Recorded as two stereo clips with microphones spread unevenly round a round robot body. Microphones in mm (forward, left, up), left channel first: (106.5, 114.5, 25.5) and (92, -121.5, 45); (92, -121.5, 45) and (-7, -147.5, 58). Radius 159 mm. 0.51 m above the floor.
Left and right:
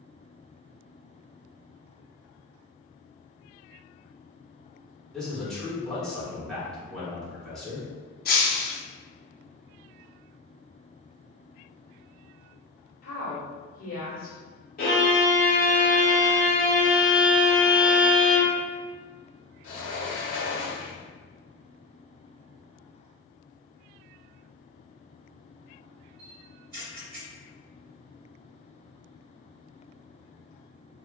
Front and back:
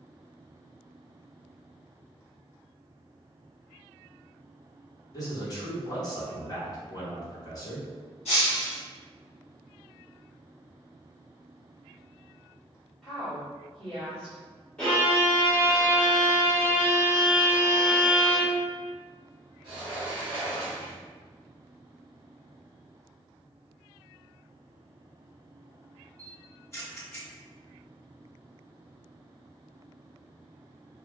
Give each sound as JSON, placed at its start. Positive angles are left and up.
{"t": 5.1, "sound": "a man speaking", "azimuth_deg": 5, "distance_m": 1.9}
{"t": 8.2, "sound": "breaking glass", "azimuth_deg": 35, "distance_m": 1.0}
{"t": 13.0, "sound": "a woman speaking", "azimuth_deg": 95, "distance_m": 1.6}
{"t": 14.8, "sound": "a violin", "azimuth_deg": 85, "distance_m": 1.5}
{"t": 19.6, "sound": "a sliding door", "azimuth_deg": 130, "distance_m": 0.7}
{"t": 26.2, "sound": "a camera shutter", "azimuth_deg": -50, "distance_m": 1.8}